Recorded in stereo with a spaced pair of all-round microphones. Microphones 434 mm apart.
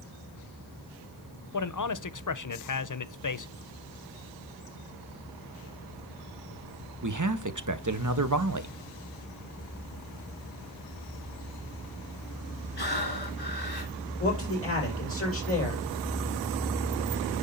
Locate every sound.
1.5 s a man speaking: 45° left (ahead or behind), 0.6 m
7.0 s a man speaking: 45° right (ahead or behind), 0.9 m
12.8 s breathing: 60° left (ahead or behind), 3 m
14.2 s a man speaking: 30° left (ahead or behind), 5 m